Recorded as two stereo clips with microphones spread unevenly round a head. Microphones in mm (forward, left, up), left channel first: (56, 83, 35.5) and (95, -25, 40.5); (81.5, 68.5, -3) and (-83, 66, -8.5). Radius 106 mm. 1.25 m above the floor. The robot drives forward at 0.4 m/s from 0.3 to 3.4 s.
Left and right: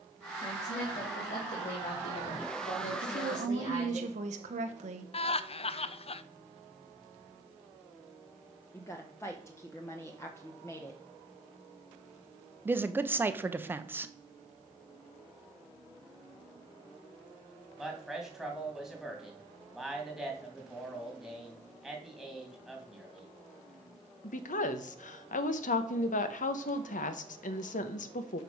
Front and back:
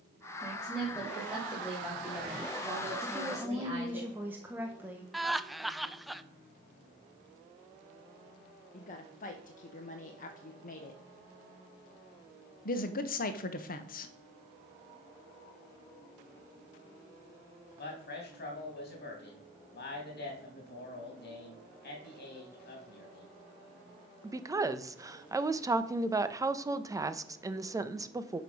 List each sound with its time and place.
0.4 s a woman speaking: 90° left, 3 m; by 4.0 s 115° left, 3 m
3.0 s a woman speaking: 90° right, 0.9 m; by 5.0 s 100° right, 0.9 m
5.1 s laughter: 90° left, 0.6 m
8.7 s a woman speaking: 40° left, 1.0 m
12.7 s a man speaking: straight ahead, 0.8 m
17.8 s a man speaking: 25° left, 2 m
24.2 s a woman speaking: 110° left, 0.8 m